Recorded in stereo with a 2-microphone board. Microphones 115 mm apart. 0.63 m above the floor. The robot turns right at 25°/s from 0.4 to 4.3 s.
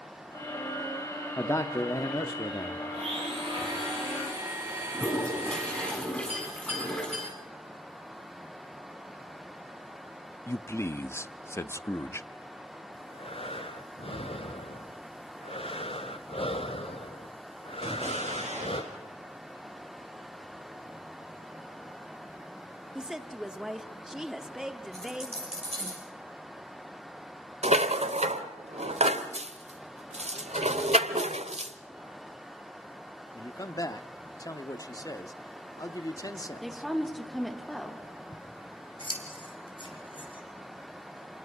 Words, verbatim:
A doctor and a nurse were there. "You please," said Scrooge. He said to his wife, "She has begged and begged, and when you come back, tell me what she says. I'll give you ten cents. They promised to come at twelve.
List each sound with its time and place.
1.4 s a man speaking: 30° left, 0.9 m; by 2.8 s 65° left, 0.9 m
2.9 s a blender: 60° right, 7.5 m; by 5.9 s 25° right, 7.5 m
4.9 s a toilet flushing: 10° left (ahead or behind), 4.5 m
6.3 s a clink: 85° left, 9.5 m
10.5 s a man speaking: 20° left (ahead or behind), 0.5 m
12.9 s breathing: 55° left (ahead or behind), 0.9 m
17.8 s an explosion: 90° right, 3 m
22.9 s a woman speaking: 5° right (ahead or behind), 1.3 m
24.9 s a dropped coin: 60° right (ahead or behind), 9 m
27.6 s a rattle: 75° right (ahead or behind), 1.0 m
33.4 s a man speaking: 30° left (ahead or behind), 1.0 m
36.6 s a woman speaking: centre (ahead or behind), 1.4 m
38.3 s scissors: 50° left (ahead or behind), 3.5 m